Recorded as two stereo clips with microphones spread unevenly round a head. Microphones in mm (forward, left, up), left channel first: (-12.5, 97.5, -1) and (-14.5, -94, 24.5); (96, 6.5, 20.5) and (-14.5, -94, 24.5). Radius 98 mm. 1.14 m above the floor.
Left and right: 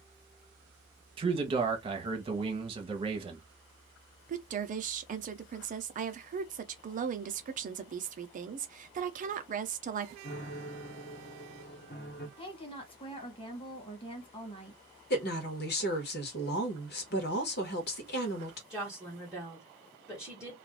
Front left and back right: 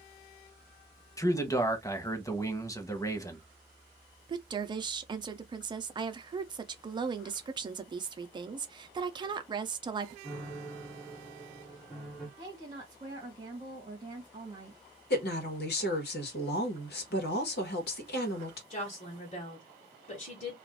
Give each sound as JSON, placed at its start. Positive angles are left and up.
{"t": 1.2, "sound": "a man speaking", "azimuth_deg": -25, "distance_m": 1.1}
{"t": 4.3, "sound": "a woman speaking", "azimuth_deg": -105, "distance_m": 0.7}
{"t": 10.2, "sound": "a piano", "azimuth_deg": 130, "distance_m": 1.1}
{"t": 12.4, "sound": "a woman speaking", "azimuth_deg": 155, "distance_m": 1.4}
{"t": 15.1, "sound": "a woman speaking", "azimuth_deg": 55, "distance_m": 1.2}
{"t": 18.7, "sound": "a woman speaking", "azimuth_deg": 0, "distance_m": 1.3}